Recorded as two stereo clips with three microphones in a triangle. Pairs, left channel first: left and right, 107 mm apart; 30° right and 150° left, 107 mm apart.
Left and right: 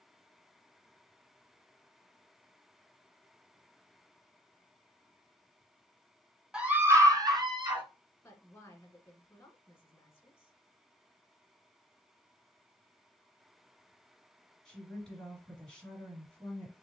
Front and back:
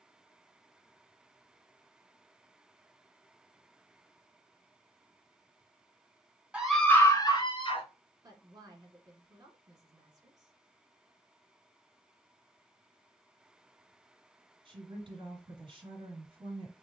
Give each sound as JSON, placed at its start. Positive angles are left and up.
{"t": 6.5, "sound": "a scream", "azimuth_deg": -155, "distance_m": 1.0}
{"t": 8.2, "sound": "a woman speaking", "azimuth_deg": 140, "distance_m": 1.5}
{"t": 14.7, "sound": "a woman speaking", "azimuth_deg": 165, "distance_m": 2.5}